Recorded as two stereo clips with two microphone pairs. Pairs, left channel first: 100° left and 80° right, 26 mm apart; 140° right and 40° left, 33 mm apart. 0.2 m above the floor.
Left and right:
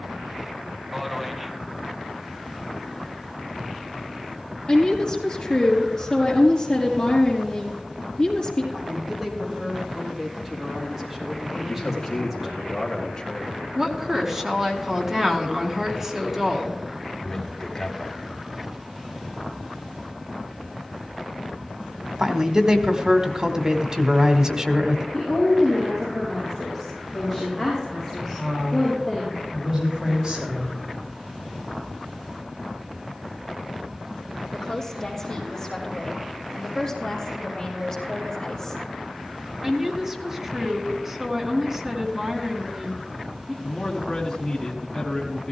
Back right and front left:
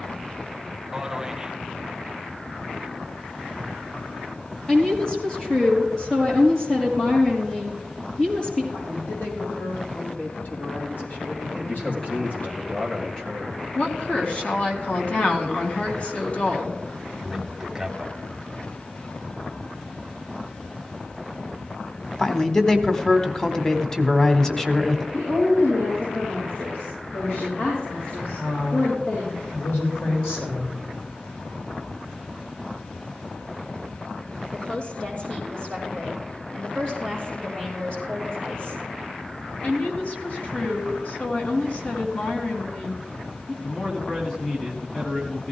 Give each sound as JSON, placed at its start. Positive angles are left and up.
{"t": 0.9, "sound": "a man speaking", "azimuth_deg": -5, "distance_m": 1.1}
{"t": 4.7, "sound": "a woman speaking", "azimuth_deg": 155, "distance_m": 5.0}
{"t": 8.7, "sound": "a man speaking", "azimuth_deg": -160, "distance_m": 5.5}
{"t": 11.5, "sound": "a man speaking", "azimuth_deg": 150, "distance_m": 3.5}
{"t": 13.8, "sound": "a woman speaking", "azimuth_deg": -145, "distance_m": 1.9}
{"t": 17.2, "sound": "a man speaking", "azimuth_deg": 105, "distance_m": 1.0}
{"t": 22.2, "sound": "a man speaking", "azimuth_deg": -90, "distance_m": 1.0}
{"t": 25.1, "sound": "a woman speaking", "azimuth_deg": -170, "distance_m": 6.5}
{"t": 28.4, "sound": "a woman speaking", "azimuth_deg": -140, "distance_m": 7.5}
{"t": 34.5, "sound": "a woman speaking", "azimuth_deg": 170, "distance_m": 6.0}
{"t": 39.6, "sound": "a woman speaking", "azimuth_deg": -150, "distance_m": 1.9}
{"t": 43.6, "sound": "a man speaking", "azimuth_deg": 160, "distance_m": 1.6}